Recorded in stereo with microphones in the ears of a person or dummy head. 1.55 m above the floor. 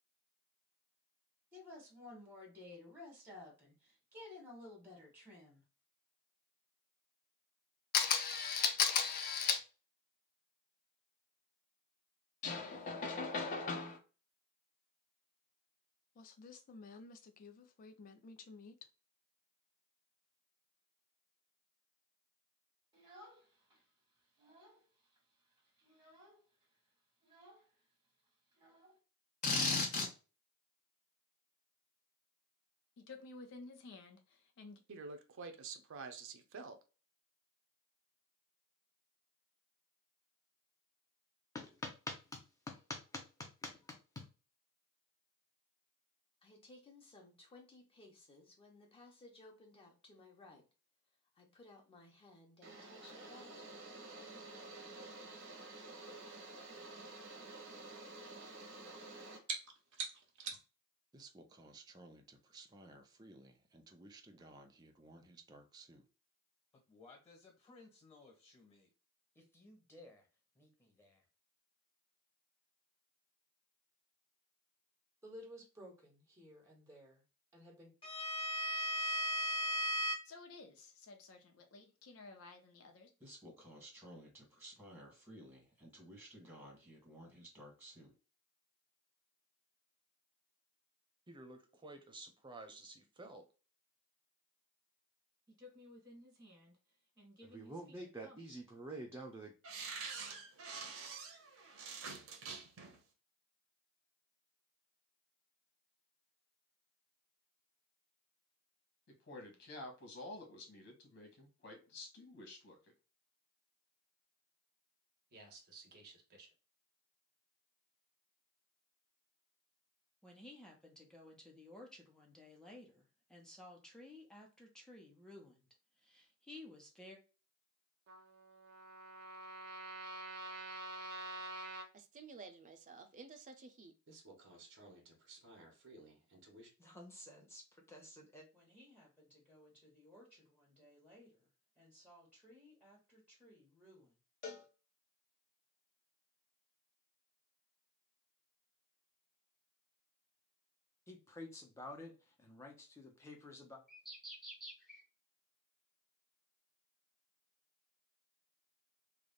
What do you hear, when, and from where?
1.5 s a woman speaking: 5° right (ahead or behind), 1.7 m
7.9 s a camera shutter: 55° left (ahead or behind), 0.6 m
12.4 s knocking: 45° left (ahead or behind), 0.9 m
16.1 s a woman speaking: 45° left (ahead or behind), 0.6 m
22.9 s a child speaking: 20° right (ahead or behind), 1.9 m
29.4 s a drill: 45° left (ahead or behind), 1.1 m
33.0 s a woman speaking: 70° left (ahead or behind), 0.9 m
34.9 s a man speaking: 75° right (ahead or behind), 0.7 m
41.5 s hammering: 15° left (ahead or behind), 0.7 m
46.4 s a woman speaking: 30° left (ahead or behind), 1.1 m
52.6 s boiling: 65° right (ahead or behind), 1.5 m
59.5 s chewing: 65° right (ahead or behind), 1.2 m
61.1 s a man speaking: 20° right (ahead or behind), 0.7 m
66.7 s a man speaking: 30° left (ahead or behind), 1.4 m
69.3 s a man speaking: 10° left (ahead or behind), 1.1 m
75.2 s a woman speaking: 15° right (ahead or behind), 1.6 m
78.0 s a violin: 30° left (ahead or behind), 1.2 m
80.2 s a woman speaking: 75° left (ahead or behind), 1.1 m
83.2 s a man speaking: 10° right (ahead or behind), 1.8 m
91.3 s a man speaking: 25° right (ahead or behind), 0.7 m
95.5 s a woman speaking: 10° right (ahead or behind), 1.8 m
97.4 s a man speaking: 15° right (ahead or behind), 0.6 m
99.6 s a cupboard door: 75° right (ahead or behind), 0.9 m
109.1 s a man speaking: 60° left (ahead or behind), 1.4 m
115.3 s a man speaking: 50° right (ahead or behind), 1.4 m
120.2 s a woman speaking: 5° left (ahead or behind), 0.9 m
128.1 s a trumpet: 55° right (ahead or behind), 0.8 m
131.9 s a woman speaking: 45° right (ahead or behind), 0.5 m
134.1 s a man speaking: 65° right (ahead or behind), 1.3 m
136.8 s a woman speaking: 15° left (ahead or behind), 1.2 m
138.5 s a woman speaking: 5° right (ahead or behind), 1.4 m
144.4 s a cowbell: 45° left (ahead or behind), 0.9 m
151.1 s a man speaking: 15° left (ahead or behind), 0.9 m
153.9 s a bird: centre (ahead or behind), 1.0 m